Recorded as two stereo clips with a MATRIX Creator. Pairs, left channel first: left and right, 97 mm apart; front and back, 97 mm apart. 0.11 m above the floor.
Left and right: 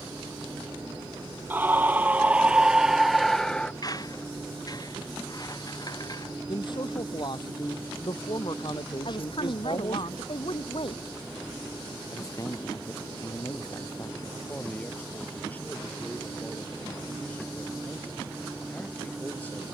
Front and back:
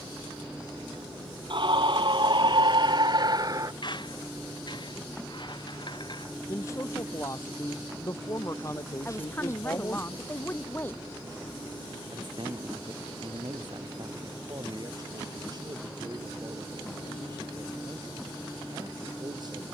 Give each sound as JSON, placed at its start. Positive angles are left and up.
{"t": 1.5, "sound": "a scream", "azimuth_deg": -160}
{"t": 3.8, "sound": "a squeak", "azimuth_deg": 40}
{"t": 6.5, "sound": "a man speaking", "azimuth_deg": 55}
{"t": 9.1, "sound": "a woman speaking", "azimuth_deg": 70}
{"t": 12.1, "sound": "a man speaking", "azimuth_deg": 145}
{"t": 14.4, "sound": "a man speaking", "azimuth_deg": 155}